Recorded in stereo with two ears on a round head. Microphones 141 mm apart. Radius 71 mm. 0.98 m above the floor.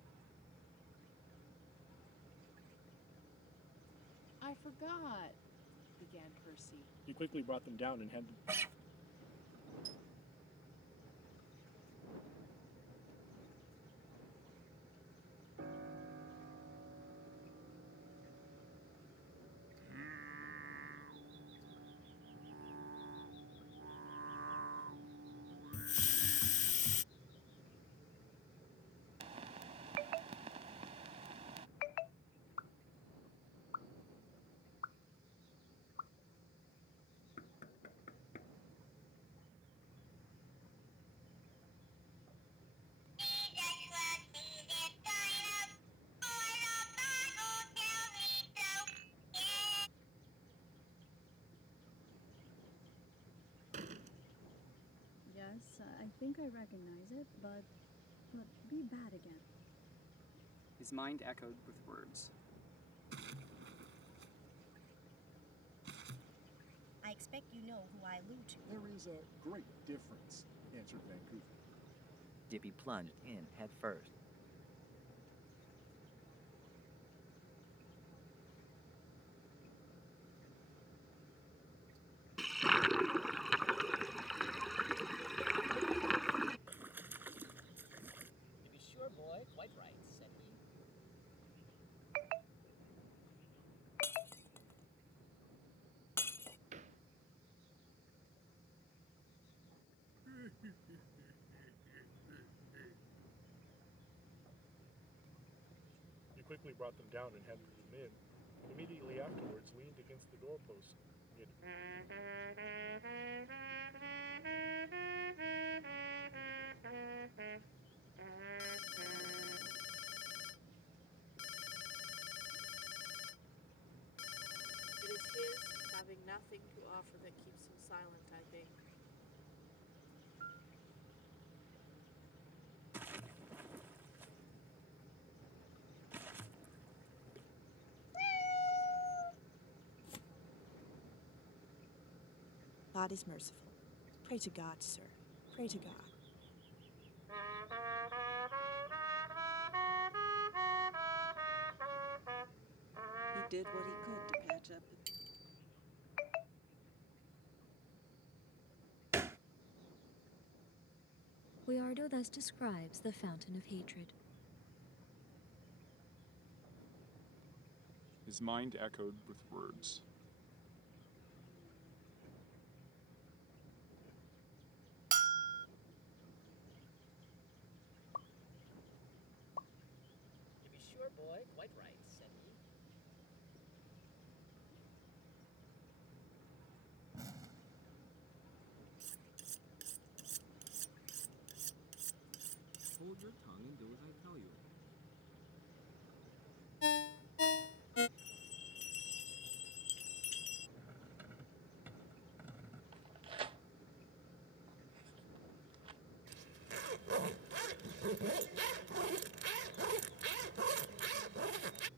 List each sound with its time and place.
4.4 s a woman speaking: 45° left (ahead or behind)
7.1 s a man speaking: 40° left (ahead or behind)
8.5 s a guitar: 15° right (ahead or behind)
9.8 s a squeak: 85° right
15.6 s a piano: 85° right
19.8 s singing: 85° right
25.7 s a hiss: 45° left (ahead or behind)
29.2 s a pop: 40° right (ahead or behind)
32.6 s a pop: 65° left (ahead or behind)
37.4 s knocking: 45° left (ahead or behind)
43.2 s singing: centre (ahead or behind)
48.9 s dishes clattering: 40° right (ahead or behind)
53.7 s a door slam: 45° right (ahead or behind)
55.3 s a woman speaking: 65° left (ahead or behind)
60.8 s a man speaking: 20° left (ahead or behind)
63.1 s a splash: 80° right
67.0 s a woman speaking: 55° right (ahead or behind)
68.7 s a man speaking: 25° right (ahead or behind)
72.5 s a man speaking: 10° right (ahead or behind)
82.4 s a toilet flushing: centre (ahead or behind)
86.7 s a splash: 15° right (ahead or behind)
88.6 s a man speaking: 35° left (ahead or behind)
94.0 s breaking glass: 15° left (ahead or behind)
96.7 s a thud: 45° right (ahead or behind)
100.2 s laughter: 65° right (ahead or behind)
106.4 s a man speaking: 10° right (ahead or behind)
111.6 s a trumpet: 70° right (ahead or behind)
118.6 s a ringtone: 85° left
125.0 s a woman speaking: 65° left (ahead or behind)
130.4 s a piano: 55° right (ahead or behind)
132.9 s a splash: 15° right (ahead or behind)
138.1 s a cat meowing: 40° left (ahead or behind)
140.0 s tearing paper: 30° left (ahead or behind)
142.9 s a woman speaking: 35° left (ahead or behind)
147.3 s a trumpet: 20° right (ahead or behind)
153.3 s a woman speaking: 55° right (ahead or behind)
155.1 s a bicycle bell: 60° right (ahead or behind)
159.1 s a thud: 15° right (ahead or behind)
161.7 s a woman speaking: 65° left (ahead or behind)
168.3 s a man speaking: 30° right (ahead or behind)
175.1 s a bell: 50° right (ahead or behind)
178.1 s a pop: 60° left (ahead or behind)
180.6 s a man speaking: 50° left (ahead or behind)
187.1 s an explosion: 20° right (ahead or behind)
189.0 s cutlery clinking: 50° right (ahead or behind)
193.0 s a man speaking: 85° right
196.8 s a ringtone: 85° left
198.2 s a bell: 45° left (ahead or behind)
200.8 s cutlery clinking: 15° right (ahead or behind)
202.9 s tearing paper: 30° right (ahead or behind)
206.3 s a zipper: 75° right (ahead or behind)